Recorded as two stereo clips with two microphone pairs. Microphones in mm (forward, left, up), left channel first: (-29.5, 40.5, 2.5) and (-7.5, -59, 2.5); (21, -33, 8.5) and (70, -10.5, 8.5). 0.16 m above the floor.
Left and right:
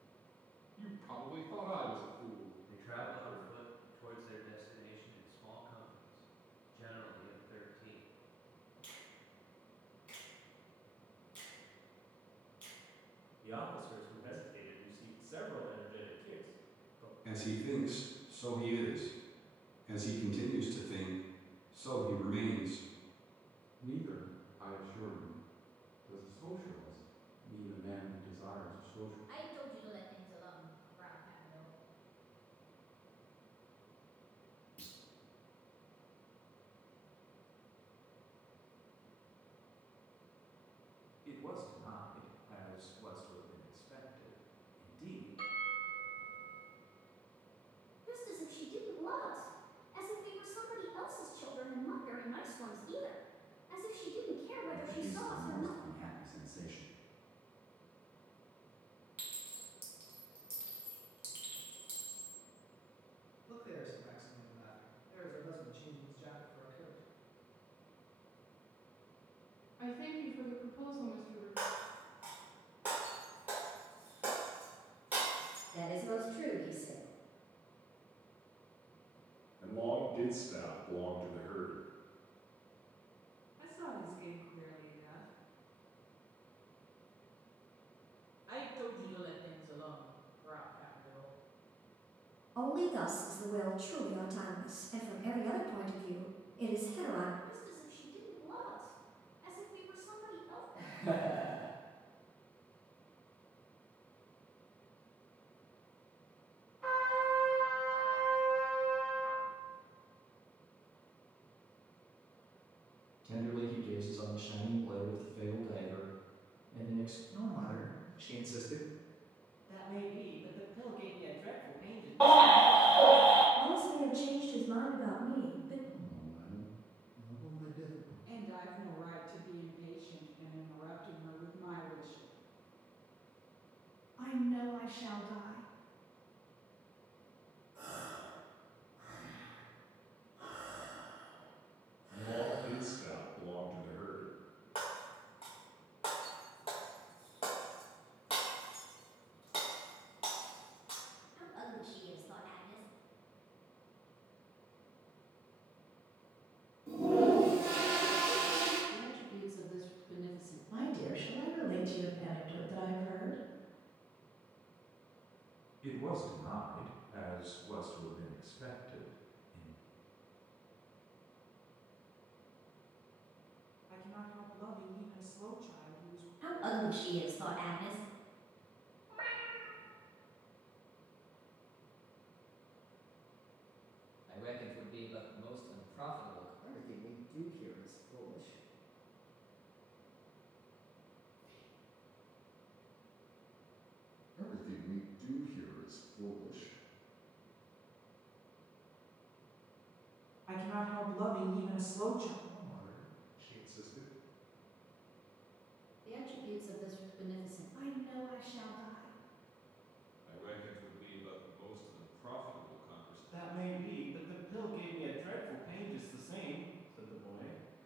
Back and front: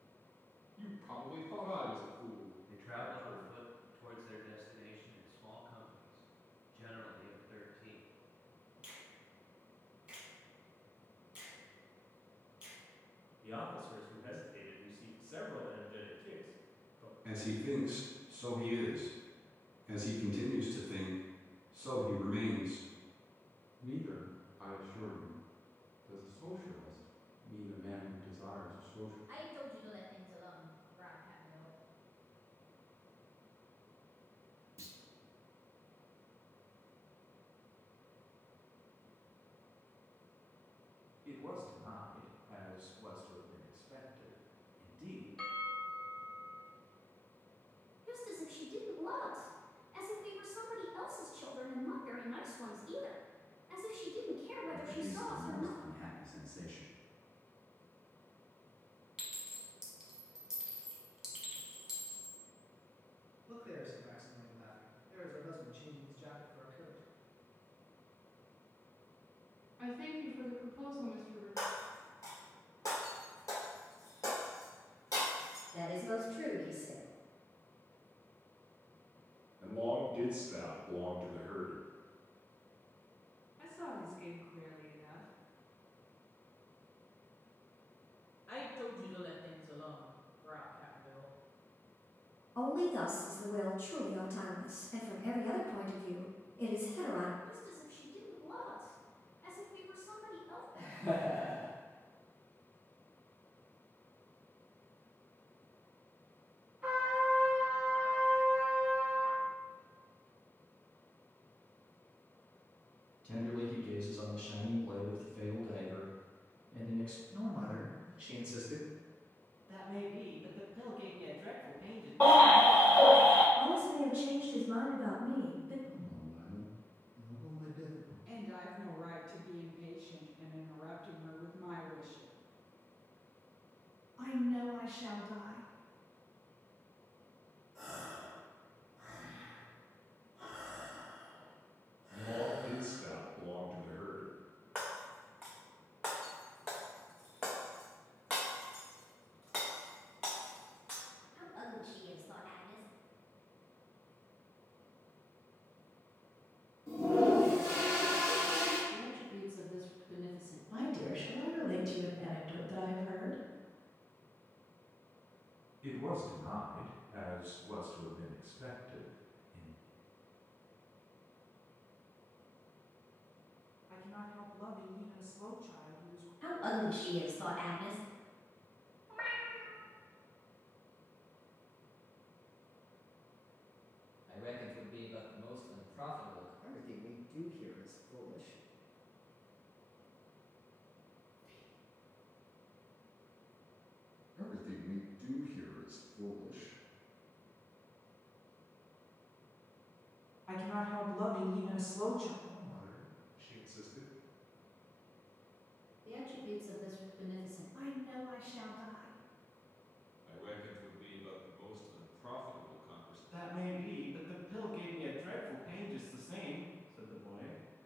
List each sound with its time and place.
0.8 s a man speaking: 40° left, 1.0 m; by 3.5 s 105° right, 2 m
2.7 s a man speaking: 145° left, 1.5 m
8.8 s a finger snap: 50° left, 0.9 m
13.4 s a man speaking: 105° right, 1.1 m
17.2 s a man speaking: 5° left, 1.1 m
23.8 s a man speaking: 50° right, 1.1 m
29.3 s a woman speaking: 15° left, 1.6 m
34.8 s a clunk: 30° left, 0.6 m
41.2 s a man speaking: 20° left, 1.0 m
45.4 s a bell: 120° left, 1.3 m
48.1 s a woman speaking: 100° left, 1.2 m
54.7 s a man speaking: 90° right, 1.9 m
59.2 s a clink: 40° right, 0.9 m
63.5 s a man speaking: 40° left, 1.6 m
69.8 s a woman speaking: 90° left, 1.3 m
71.6 s breaking glass: 150° right, 1.7 m
75.7 s a woman speaking: 75° right, 1.2 m
79.6 s a man speaking: 65° left, 1.2 m
83.6 s a woman speaking: 85° right, 1.1 m
88.5 s a woman speaking: 115° right, 1.9 m
92.5 s a woman speaking: 160° right, 1.4 m
97.4 s a woman speaking: 125° right, 2.0 m
100.7 s laughter: 170° left, 1.2 m
106.8 s a trumpet: 20° left, 1.3 m
113.2 s a man speaking: 130° right, 1.1 m
117.3 s a man speaking: 35° left, 1.0 m
119.7 s a man speaking: 20° right, 1.4 m
122.2 s a baby crying: 175° left, 1.3 m
123.5 s a woman speaking: 15° right, 1.3 m
125.8 s a man speaking: 70° left, 1.9 m
128.2 s a woman speaking: 75° right, 1.3 m
134.2 s a woman speaking: 95° left, 1.3 m
137.8 s a gasp: 60° right, 1.2 m
142.1 s a man speaking: 140° right, 1.0 m
144.8 s breaking glass: 120° left, 0.9 m
151.3 s a woman speaking: 145° right, 1.1 m
156.9 s a toilet flushing: 140° right, 1.8 m
158.9 s a woman speaking: 155° right, 1.2 m
160.7 s a woman speaking: 55° right, 1.7 m
165.8 s a man speaking: 5° left, 1.7 m
173.9 s a woman speaking: 175° right, 1.2 m
176.4 s a woman speaking: 125° right, 1.0 m
179.1 s a cat meowing: 65° right, 0.7 m
184.3 s a man speaking: 165° left, 1.7 m
186.6 s a man speaking: 80° right, 1.4 m
191.4 s whispering: 70° right, 1.4 m
194.4 s a man speaking: 80° left, 1.6 m
200.5 s a woman speaking: 75° right, 1.5 m
202.4 s a man speaking: 100° right, 1.8 m
206.1 s a woman speaking: 10° left, 1.4 m
207.7 s a woman speaking: 20° right, 1.5 m
210.2 s a man speaking: 80° right, 1.1 m
213.3 s a man speaking: 125° left, 1.2 m